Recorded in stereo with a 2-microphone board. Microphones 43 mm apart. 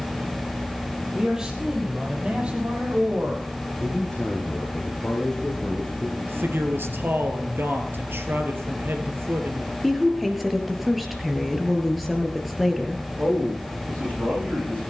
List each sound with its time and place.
1.1 s a man speaking: 10° right (ahead or behind), 4.5 m; by 3.5 s 40° right (ahead or behind), 4.5 m
3.8 s a man speaking: 15° left (ahead or behind), 3 m
6.3 s a man speaking: 55° right (ahead or behind), 2 m
9.8 s a woman speaking: centre (ahead or behind), 2.5 m
13.2 s a man speaking: 45° right (ahead or behind), 10 m